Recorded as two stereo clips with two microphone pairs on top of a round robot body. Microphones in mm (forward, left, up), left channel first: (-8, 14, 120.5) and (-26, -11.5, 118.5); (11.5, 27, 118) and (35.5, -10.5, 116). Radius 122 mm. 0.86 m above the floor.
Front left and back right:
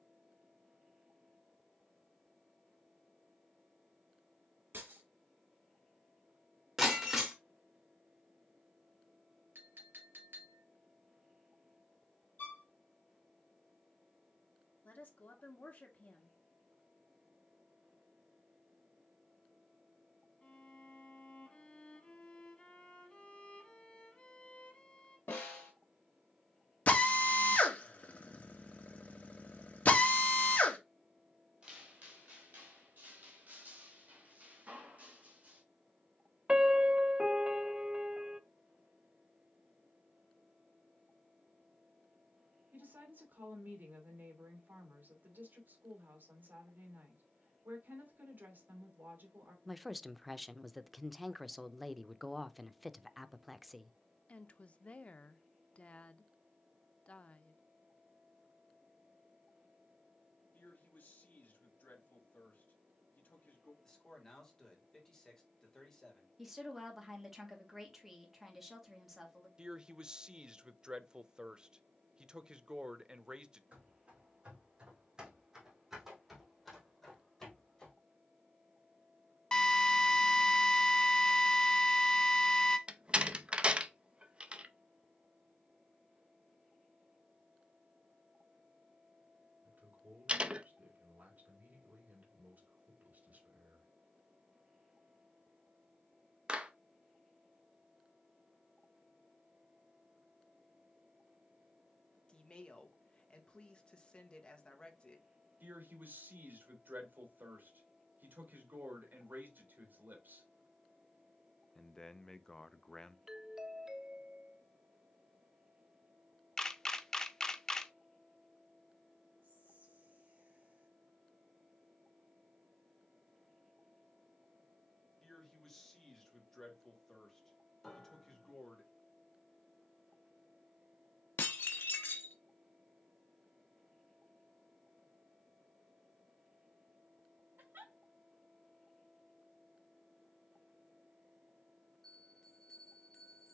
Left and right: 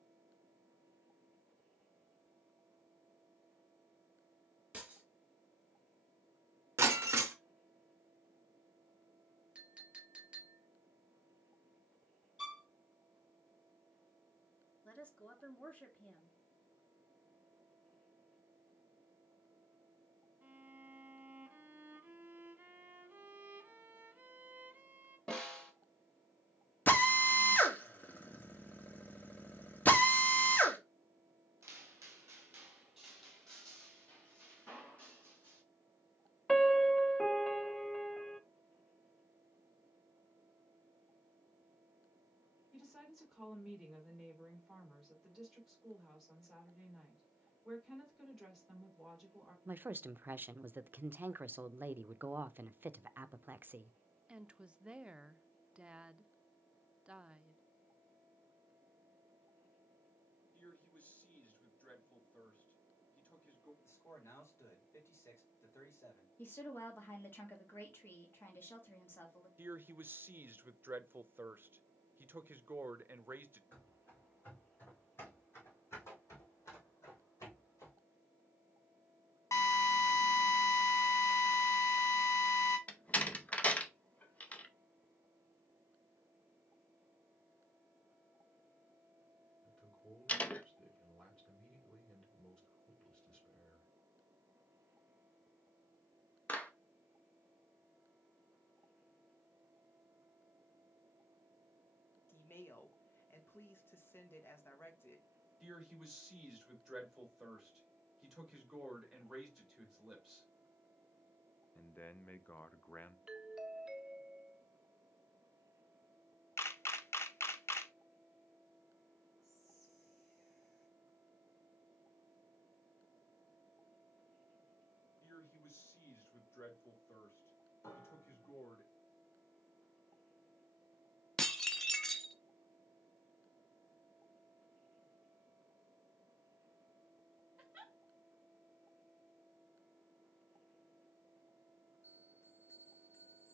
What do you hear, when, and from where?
4.7 s breaking glass: 125° right, 2.5 m
6.8 s breaking glass: 40° right, 0.6 m
9.6 s a clink: 125° right, 3 m
12.4 s a violin: 25° left, 1.3 m
14.8 s a woman speaking: 70° left, 1.4 m
20.4 s a violin: 5° right, 0.9 m
25.3 s a snare drum: 55° left, 0.9 m
26.9 s a drill: 80° left, 1.5 m
31.6 s footsteps: 55° right, 1.0 m; by 35.6 s 175° right, 2 m
36.5 s a piano: 165° right, 0.7 m
42.7 s a woman speaking: 145° right, 2 m
49.6 s a woman speaking: 40° right, 0.5 m
54.3 s a woman speaking: 5° left, 0.6 m
60.5 s a man speaking: 70° left, 1.7 m
63.8 s a man speaking: 130° left, 2 m
66.4 s a woman speaking: 150° left, 2 m
69.6 s a man speaking: 70° right, 0.6 m
73.7 s running footsteps: straight behind, 3 m; by 77.9 s 120° left, 2.5 m
79.5 s a drill: 120° left, 0.8 m
82.9 s a door slam: straight behind, 0.7 m
89.6 s a man speaking: 165° right, 3 m
96.5 s a clap: 175° left, 1.0 m
102.3 s a woman speaking: 110° left, 1.3 m
105.6 s a man speaking: 145° right, 2.5 m
111.8 s a man speaking: 120° left, 0.6 m
113.3 s a doorbell: 90° right, 0.7 m
116.6 s a camera shutter: 125° left, 0.7 m
119.4 s whispering: 145° right, 3 m
125.2 s a man speaking: 135° left, 2.0 m
127.8 s a piano: 135° left, 1.8 m
131.4 s dishes clattering: 45° left, 0.7 m
137.6 s a giggle: 125° right, 1.0 m
142.0 s a bell: 135° left, 1.3 m